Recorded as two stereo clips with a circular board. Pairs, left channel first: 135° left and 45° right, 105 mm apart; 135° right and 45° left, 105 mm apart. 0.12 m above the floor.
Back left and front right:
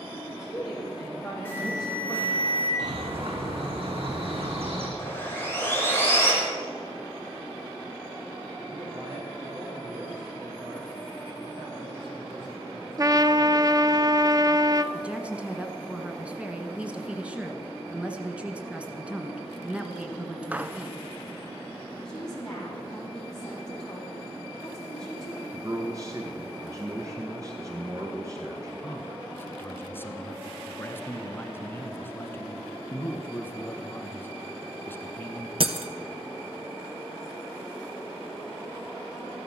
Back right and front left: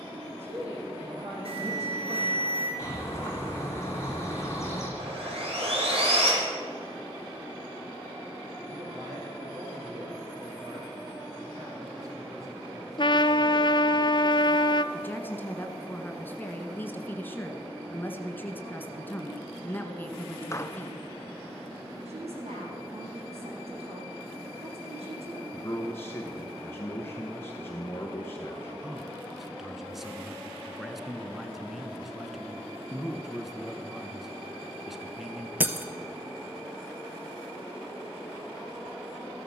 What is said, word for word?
Jackson tied up before Harper's Ferry, at least a feet ashore, unless he retreats across the Potomac, and that would be equivalent to a feet. Grove City, as motionless as a marble statue. Oh, towards the southern, grasping the light to men reflecting, move towards the other lines. Is the painting.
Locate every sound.
0.1 s a woman speaking: 40° left, 5.5 m
1.4 s an alarm: 60° left, 4.5 m
2.8 s a bird: 70° right, 4.5 m
5.0 s sawing: 65° left, 5.5 m
8.7 s a man speaking: 10° right, 5 m
13.0 s a trumpet: 100° right, 0.6 m
14.9 s a woman speaking: 105° right, 1.4 m
20.5 s a gunshot: 110° right, 0.6 m
22.1 s a woman speaking: 50° left, 5.5 m
25.5 s a man speaking: 80° right, 1.4 m
28.8 s a man speaking: 130° left, 1.2 m
35.6 s breaking glass: 25° right, 1.0 m